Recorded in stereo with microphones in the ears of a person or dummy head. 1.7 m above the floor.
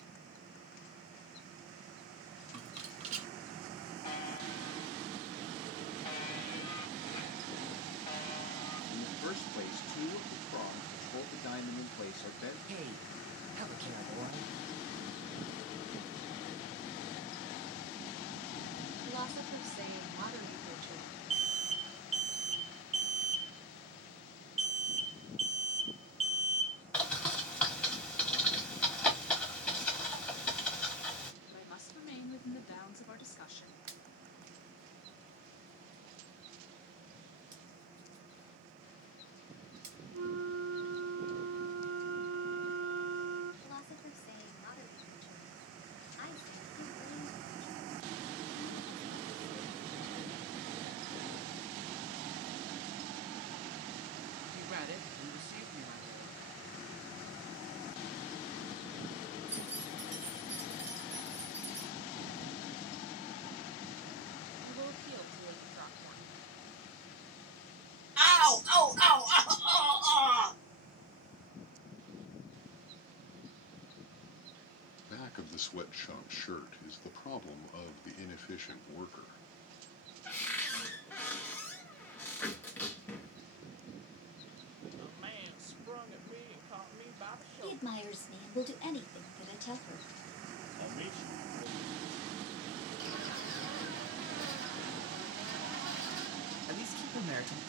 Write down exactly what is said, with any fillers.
In the first place, two of the prongs which hold the diamond in place are bent. Hey, have a care, boy. Philosophers say modern literature. But I must remain within the bounds of our discussion. Philosophers say modern literature. I say contemporary literature. You read it and received me, my lord. You will appeal to Lady Throckmorton. Ow! Ow! Ow! Ow! Ow! Ow! Back of the sweatshop shirt is the problem of the inefficient worker. A man sprung at me and caught me by the shoulder. He admires me and will do anything that I tell her. I'll meet you. At least keep him there till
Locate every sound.
2.5 s a rattle: 40° right (ahead or behind), 0.7 m
4.0 s a buzzer: 25° left (ahead or behind), 1.5 m
8.9 s a man speaking: 70° left (ahead or behind), 0.6 m
12.7 s a man speaking: 45° right (ahead or behind), 0.6 m
19.1 s a woman speaking: 60° right (ahead or behind), 1.6 m
21.3 s an alarm: 30° right (ahead or behind), 0.7 m
26.9 s a bird: 5° left (ahead or behind), 1.4 m
31.5 s a woman speaking: 70° left (ahead or behind), 0.7 m
33.9 s a pop: 55° right (ahead or behind), 1.7 m
40.1 s a flute: 85° right, 0.5 m
43.6 s a woman speaking: 60° left (ahead or behind), 1.1 m
54.5 s a woman speaking: 60° right (ahead or behind), 0.7 m
59.5 s keys jangling: 15° right (ahead or behind), 1.2 m
64.6 s a woman speaking: 75° right (ahead or behind), 0.7 m
68.2 s a shout: 10° right (ahead or behind), 0.7 m
75.1 s a man speaking: 45° left (ahead or behind), 0.7 m
80.2 s a cupboard door: 10° left (ahead or behind), 0.8 m
85.0 s a woman speaking: 30° right (ahead or behind), 0.6 m
87.6 s a woman speaking: 35° left (ahead or behind), 1.3 m
90.8 s a man speaking: 70° right (ahead or behind), 1.4 m
93.0 s a zipper: 60° right (ahead or behind), 1.4 m
96.7 s a man speaking: 70° right (ahead or behind), 1.3 m